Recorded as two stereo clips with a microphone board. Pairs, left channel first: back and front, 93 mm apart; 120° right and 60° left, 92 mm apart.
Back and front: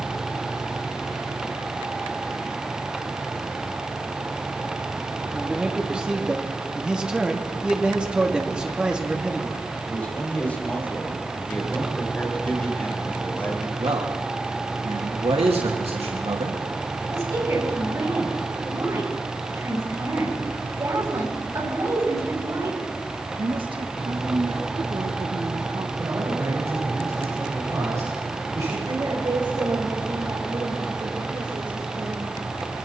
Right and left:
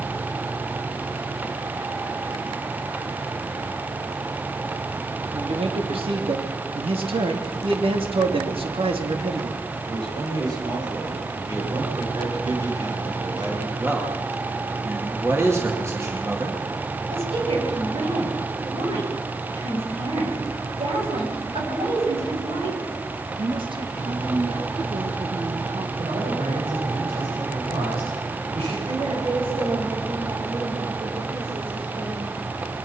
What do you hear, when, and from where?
5.3 s a man speaking: 80° left, 2.5 m
9.8 s a man speaking: 105° left, 7.5 m
13.8 s a man speaking: straight ahead, 2.5 m
17.1 s a woman speaking: 55° left, 8.5 m
23.4 s a woman speaking: 30° left, 2.0 m
26.0 s a man speaking: 60° left, 9 m
28.9 s a woman speaking: 35° left, 4 m